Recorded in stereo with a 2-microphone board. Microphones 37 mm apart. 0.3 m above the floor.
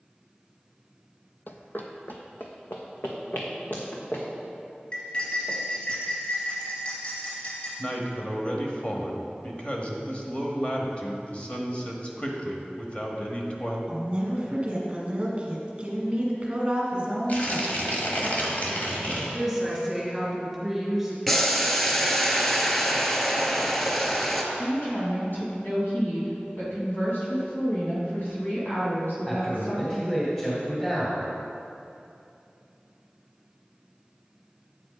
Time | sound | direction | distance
1.5 | running footsteps | 60° left (ahead or behind) | 0.6 m
4.9 | cutlery clinking | 30° left (ahead or behind) | 2.5 m
7.8 | a man speaking | 30° left (ahead or behind) | 1.1 m
13.9 | a woman speaking | 20° right (ahead or behind) | 1.4 m
17.3 | tearing paper | 45° left (ahead or behind) | 1.3 m
19.3 | a woman speaking | centre (ahead or behind) | 2 m
21.3 | boiling | 5° left (ahead or behind) | 0.8 m
24.5 | a woman speaking | 60° left (ahead or behind) | 2.5 m
29.3 | a man speaking | 10° left (ahead or behind) | 1.9 m